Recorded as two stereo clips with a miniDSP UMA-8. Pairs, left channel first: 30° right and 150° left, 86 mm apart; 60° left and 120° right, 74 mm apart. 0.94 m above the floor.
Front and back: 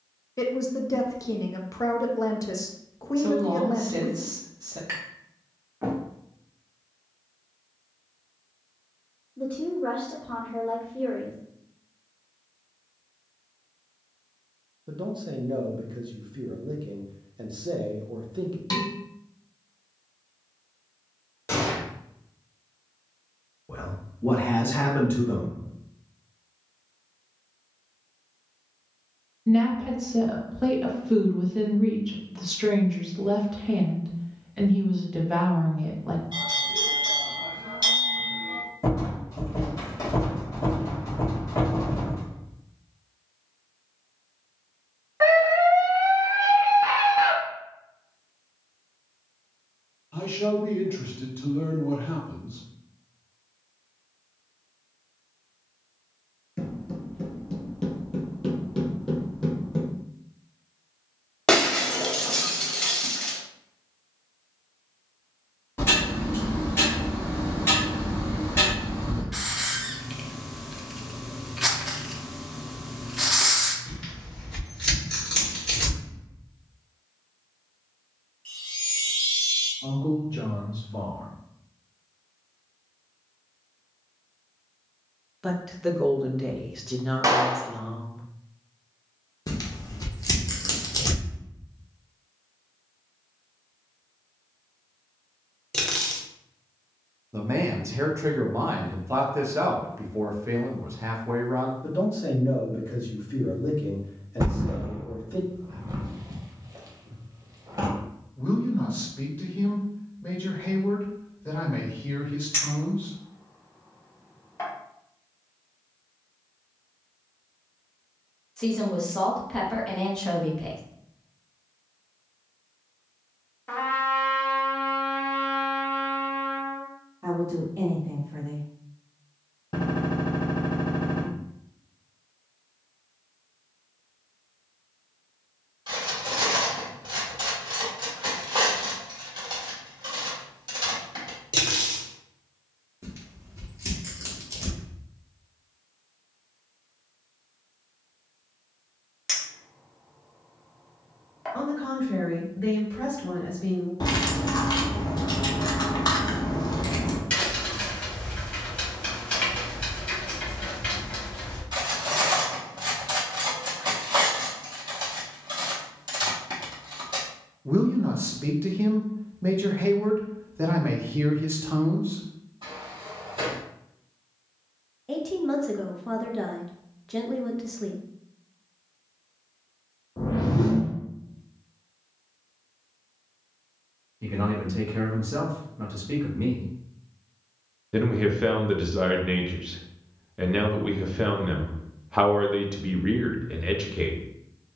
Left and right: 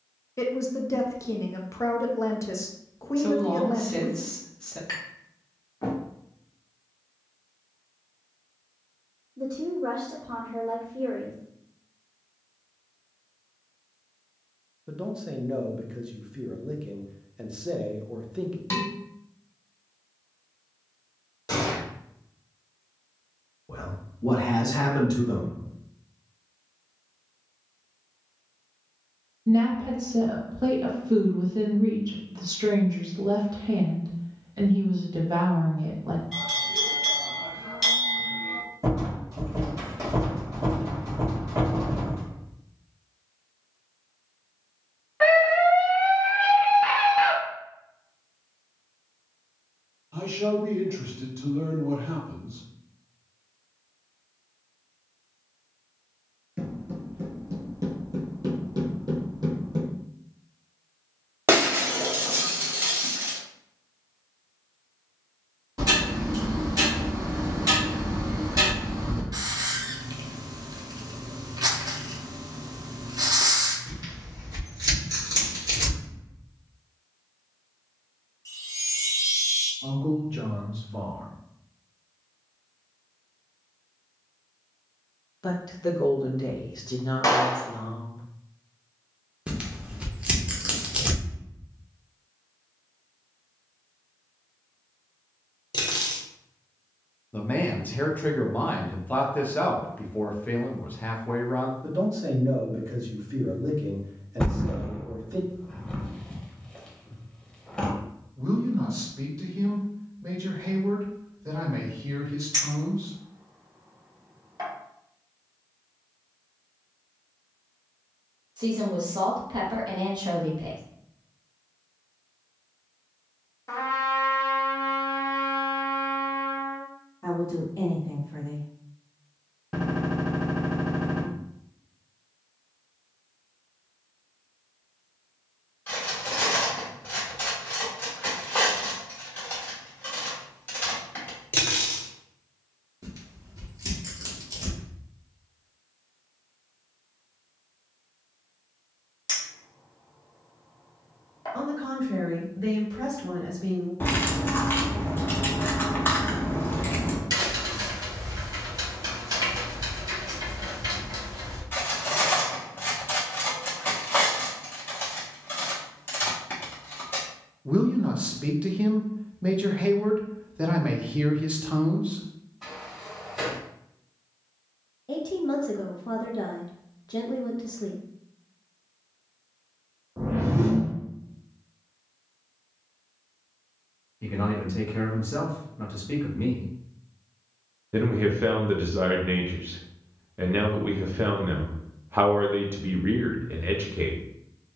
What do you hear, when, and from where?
0.4 s a woman speaking: 15° left, 0.6 m
3.2 s a woman speaking: 140° left, 1.1 m
4.9 s tapping: 95° left, 1.1 m
9.4 s a woman speaking: 100° right, 1.8 m
14.9 s a man speaking: 165° left, 0.6 m
18.7 s dishes clattering: 10° left, 1.1 m
21.5 s a gunshot: 30° left, 1.0 m
23.7 s a man speaking: 35° left, 0.9 m
29.5 s a woman speaking: 125° right, 1.0 m
36.3 s a bell: 150° left, 1.6 m
38.8 s a rattle: 80° right, 1.4 m
45.2 s a scream: 130° left, 0.7 m
50.1 s a man speaking: 85° right, 1.1 m
56.6 s footsteps: 85° right, 0.9 m; by 59.9 s 115° right, 2.5 m
61.5 s breaking glass: 105° right, 0.8 m
65.8 s ticking: 90° right, 1.6 m
69.3 s a hiss: 120° right, 0.6 m
73.9 s tearing paper: 115° right, 1.7 m
78.5 s a chime: 45° left, 1.0 m
79.8 s a man speaking: 70° right, 1.5 m
85.4 s a woman speaking: 65° left, 0.7 m
87.2 s a clap: 100° left, 0.6 m
89.5 s tearing paper: 50° right, 0.7 m
95.7 s cutlery clinking: 55° left, 0.6 m
97.3 s a man speaking: 115° left, 0.6 m
101.8 s a man speaking: 80° right, 1.5 m
104.4 s a thud: 135° left, 0.9 m
108.4 s a man speaking: 90° right, 1.7 m
112.5 s a clink: 90° right, 1.9 m
118.6 s a woman speaking: 110° right, 1.0 m
123.7 s a trumpet: 35° left, 0.7 m
127.2 s a woman speaking: 105° left, 1.1 m
129.7 s a gunshot: 40° right, 1.6 m
135.9 s cutlery clinking: 125° left, 1.3 m
141.5 s cutlery clinking: 125° left, 0.8 m
143.0 s tearing paper: 155° right, 1.0 m
149.3 s a clink: 60° left, 1.2 m
151.5 s a woman speaking: 95° right, 1.9 m
154.0 s cutlery clinking: straight ahead, 0.6 m
157.3 s a crack: 105° right, 1.4 m
161.7 s cutlery clinking: 125° left, 1.0 m
167.7 s a man speaking: straight behind, 0.5 m
172.6 s a sliding door: 155° left, 1.5 m
175.1 s a woman speaking: 60° left, 0.8 m
180.2 s a whoosh: 65° right, 0.6 m
184.2 s a man speaking: 105° left, 0.9 m
187.9 s a man speaking: 140° right, 0.6 m